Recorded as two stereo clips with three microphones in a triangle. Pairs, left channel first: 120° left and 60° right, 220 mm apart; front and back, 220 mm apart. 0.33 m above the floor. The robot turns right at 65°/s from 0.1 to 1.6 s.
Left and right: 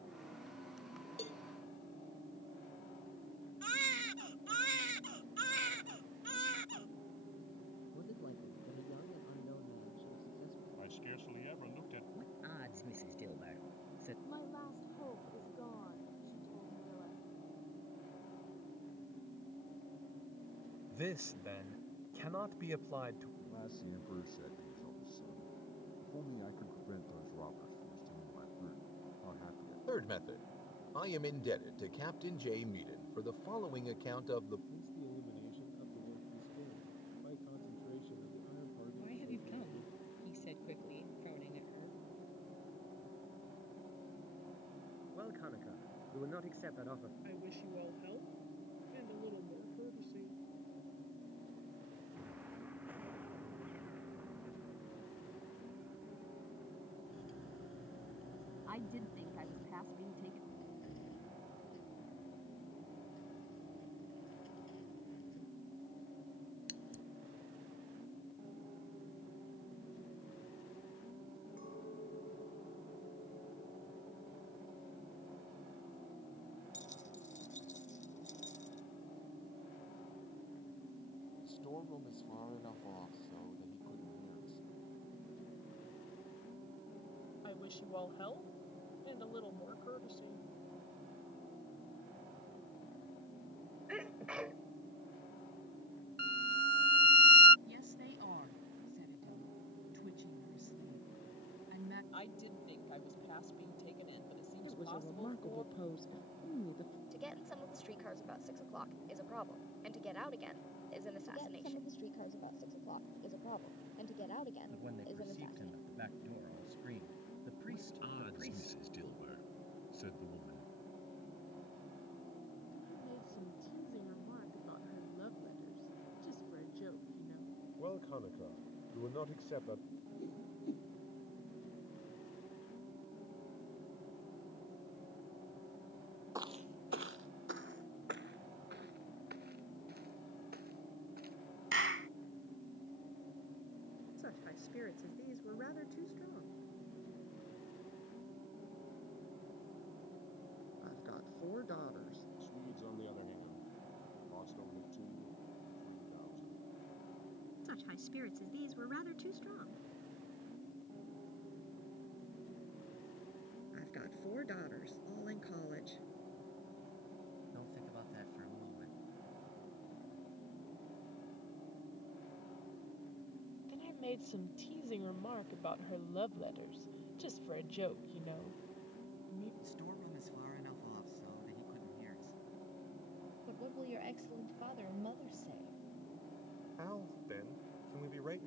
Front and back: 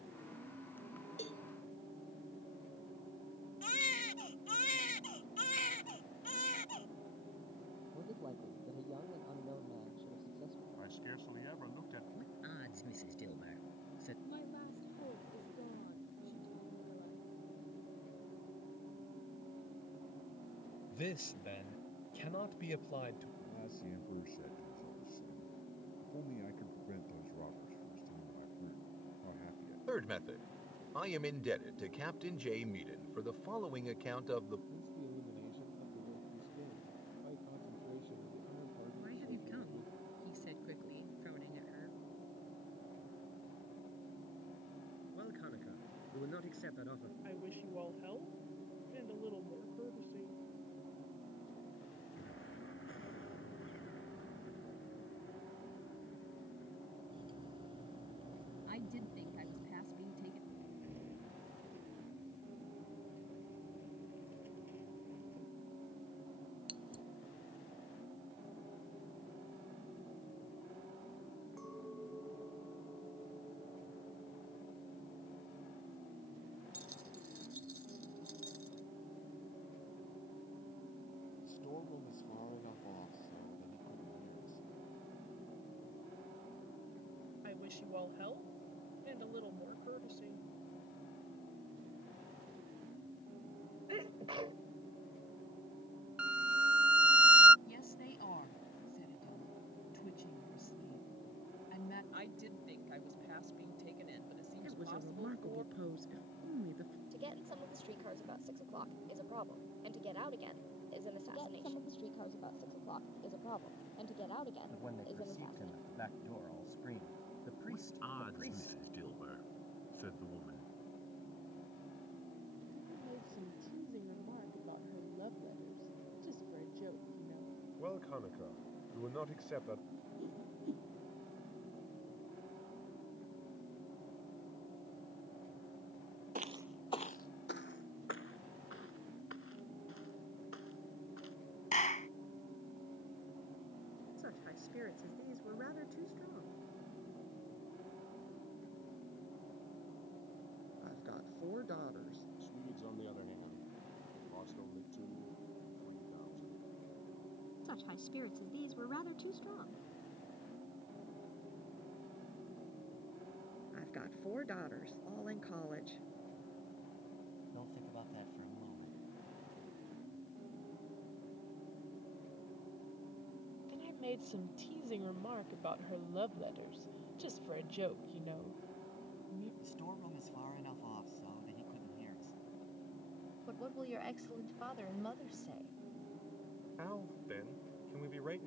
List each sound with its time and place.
1.2 s a cowbell: 55° left; by 1.4 s 70° left
3.6 s a baby crying: 45° right
7.9 s a man speaking: 110° left
10.8 s a man speaking: 65° left
12.2 s a man speaking: 20° left
14.2 s a woman speaking: 45° left
20.9 s a man speaking: 10° left
23.4 s a man speaking: 50° left
29.9 s a man speaking: 100° left
34.7 s a man speaking: 145° left
39.0 s a woman speaking: straight behind
45.1 s a man speaking: 20° left
47.2 s a woman speaking: 100° right
52.1 s an explosion: 20° left
57.1 s cutlery clinking: 115° left
58.7 s a woman speaking: 140° right
60.5 s a cupboard door: 100° left
66.7 s scissors: 115° left
71.6 s a clink: 90° left
76.7 s keys jangling: 175° left
81.4 s a man speaking: 55° left
87.4 s a woman speaking: 175° left
93.9 s a sneeze: 140° right
96.2 s a violin: 95° right
97.7 s a woman speaking: 35° right
102.1 s a woman speaking: 170° left
104.6 s a woman speaking: 175° right
107.1 s a woman speaking: 145° right
111.2 s a woman speaking: 65° left
114.7 s a man speaking: 75° right
117.7 s a man speaking: 80° left
122.7 s a woman speaking: 130° left
127.8 s a man speaking: 95° left
129.9 s a whoosh: 160° left
136.3 s footsteps: 135° right; by 141.3 s 15° right
141.7 s a clap: 55° right
144.2 s a woman speaking: 155° left
150.8 s a woman speaking: 145° left
152.4 s a man speaking: 60° left
157.7 s a woman speaking: 70° right
163.7 s a woman speaking: 85° left
167.5 s a man speaking: 50° right
173.7 s a woman speaking: 150° left
179.6 s a man speaking: 50° right
183.5 s a woman speaking: 90° right
186.8 s a man speaking: 110° right